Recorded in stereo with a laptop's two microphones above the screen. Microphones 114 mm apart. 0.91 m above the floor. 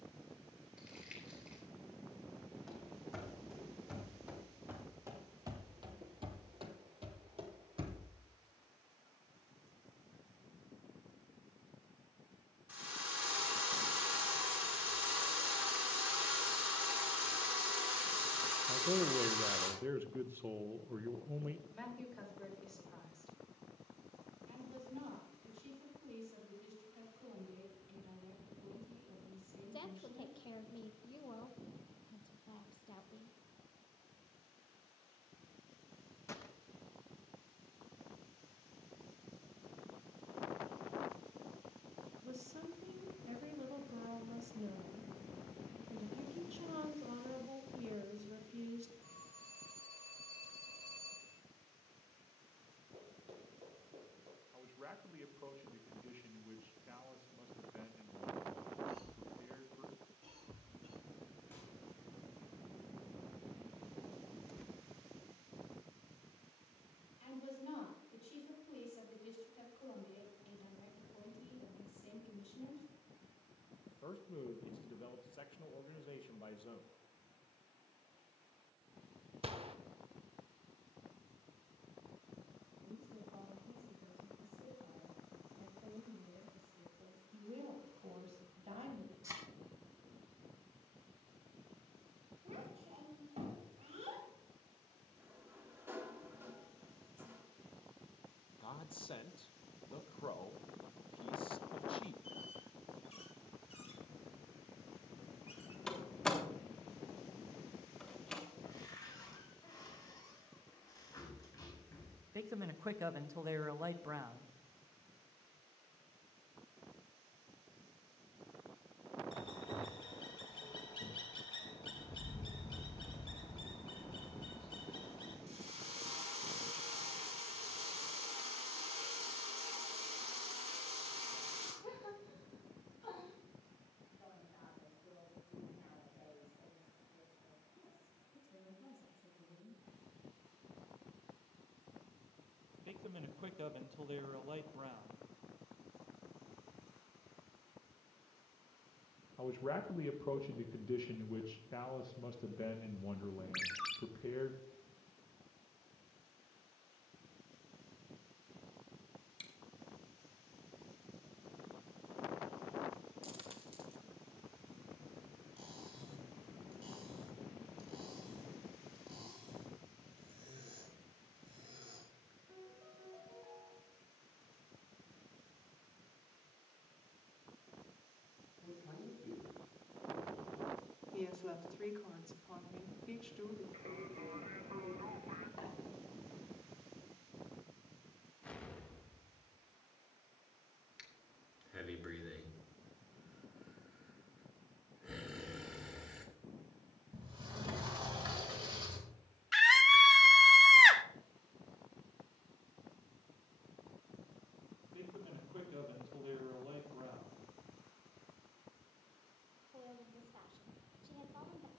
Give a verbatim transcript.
Go away, rattle. There's good soul, or you'll only... Matthew Cuthbert is surprised. And was not the chief of police of the District of Columbia a direct appointee of the same Death will take care of me if you will, answered Bob stoutly. It was something every little girl must know. And if Yuki Chan's honorable ears refused... I was rapidly approaching the condition in which Dallas must have been in one, prepared for... And was not the chief of police of the District of Columbia a direct appointee of these same commissioners? The first move is to develop sectional organization by zone. Police will follow his proposal, a Spitfire, by pulling where the Spitfire. He will, of course, die with it. God sent the crow a piece of cheap. Bake them in a quick oven until they are a light brown. Going about this world of food nowadays is, it's, uh, yes, it's very pleasant, said the lady. Bake them in a quick oven until they are a light brown. I was rapidly approaching the condition in which Alice must have been in Wonderland, prepared. What kind of feeling? Little girl. He has left three cards upon me, each duly. Heavy breathing. Bake them in a quick oven until they are a light brown. Foiled in this fashion, she had fallen back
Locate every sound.
0.8 s crumpling: 10° right (ahead or behind), 3.5 m
2.7 s running footsteps: centre (ahead or behind), 2.5 m; by 8.1 s 50° right (ahead or behind), 2.0 m
12.7 s a drill: 15° right (ahead or behind), 8.5 m
18.7 s a man speaking: 20° right (ahead or behind), 0.6 m
21.7 s a woman speaking: 5° left (ahead or behind), 3 m
24.5 s a woman speaking: 80° right, 5 m
29.7 s a woman speaking: 45° left (ahead or behind), 0.8 m
36.3 s a gunshot: 25° left (ahead or behind), 0.9 m
42.2 s a woman speaking: 75° right (ahead or behind), 1.4 m
49.0 s a phone ringing: 85° left, 5 m
52.9 s running footsteps: 65° right (ahead or behind), 7.5 m; by 54.4 s 75° right (ahead or behind), 6.5 m
54.5 s a man speaking: 15° right (ahead or behind), 1.0 m
58.9 s a cough: 60° right (ahead or behind), 7 m
61.5 s a microwave: 20° left (ahead or behind), 4 m
64.5 s tearing paper: 5° left (ahead or behind), 0.5 m
67.2 s a woman speaking: 75° left (ahead or behind), 4.5 m
73.9 s a man speaking: 50° left (ahead or behind), 0.8 m
79.4 s a gunshot: 55° right (ahead or behind), 0.8 m
82.8 s a woman speaking: 80° right, 6 m
87.3 s a woman speaking: 70° right (ahead or behind), 6.5 m
89.2 s a thud: 30° right (ahead or behind), 2 m
92.5 s a child speaking: 75° right (ahead or behind), 4 m
95.2 s a sliding door: 20° right (ahead or behind), 1.9 m
98.6 s a man speaking: 50° left (ahead or behind), 0.7 m
102.2 s a squeak: 60° left (ahead or behind), 2.5 m
105.9 s a door slam: 5° left (ahead or behind), 1.5 m
108.6 s a cupboard door: 30° left (ahead or behind), 5 m
112.3 s a man speaking: 25° right (ahead or behind), 0.8 m
119.3 s a bird: 45° left (ahead or behind), 1.8 m
125.5 s a drill: 75° right (ahead or behind), 5.5 m
131.8 s a gasp: 45° left (ahead or behind), 6.5 m
134.2 s a woman speaking: 20° left (ahead or behind), 6 m
137.7 s a woman speaking: 25° left (ahead or behind), 7.5 m
142.8 s a man speaking: 65° right (ahead or behind), 0.7 m
149.4 s a man speaking: 35° left (ahead or behind), 0.7 m
153.5 s a ringtone: 5° left (ahead or behind), 1.1 m
159.4 s chewing: 50° left (ahead or behind), 1.2 m
163.2 s a dropped coin: 55° right (ahead or behind), 1.4 m
165.6 s cutlery clinking: 55° right (ahead or behind), 4 m
172.5 s a piano: 30° right (ahead or behind), 3 m
178.6 s a man speaking: 25° left (ahead or behind), 4.5 m
181.1 s a woman speaking: 5° left (ahead or behind), 2.5 m
183.7 s singing: 70° right (ahead or behind), 0.9 m
185.6 s tapping: 50° left (ahead or behind), 3.5 m
188.4 s an explosion: 10° left (ahead or behind), 0.6 m
191.0 s breathing: 5° right (ahead or behind), 2.5 m
197.1 s a sliding door: 45° right (ahead or behind), 2 m
199.5 s a scream: centre (ahead or behind), 0.6 m
204.9 s a man speaking: 60° right (ahead or behind), 2.5 m
209.7 s a woman speaking: 45° right (ahead or behind), 2.5 m